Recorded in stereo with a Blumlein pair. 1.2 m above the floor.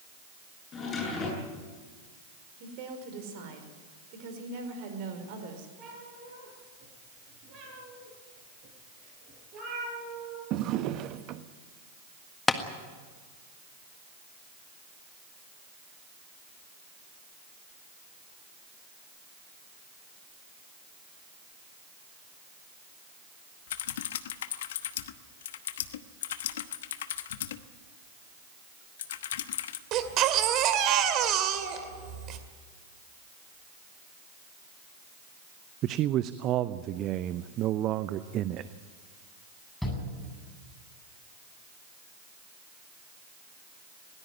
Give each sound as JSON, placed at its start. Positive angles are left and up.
{"t": 0.7, "sound": "a drawer", "azimuth_deg": 25, "distance_m": 9.0}
{"t": 2.6, "sound": "a woman speaking", "azimuth_deg": -50, "distance_m": 5.0}
{"t": 5.8, "sound": "a cat meowing", "azimuth_deg": -35, "distance_m": 9.5}
{"t": 10.5, "sound": "a drawer", "azimuth_deg": -35, "distance_m": 1.0}
{"t": 12.5, "sound": "tapping", "azimuth_deg": 10, "distance_m": 1.6}
{"t": 23.7, "sound": "typing on a keyboard", "azimuth_deg": 60, "distance_m": 1.0}
{"t": 29.9, "sound": "a baby crying", "azimuth_deg": -35, "distance_m": 2.0}
{"t": 35.8, "sound": "a man speaking", "azimuth_deg": -35, "distance_m": 0.7}
{"t": 39.8, "sound": "a shout", "azimuth_deg": 5, "distance_m": 9.0}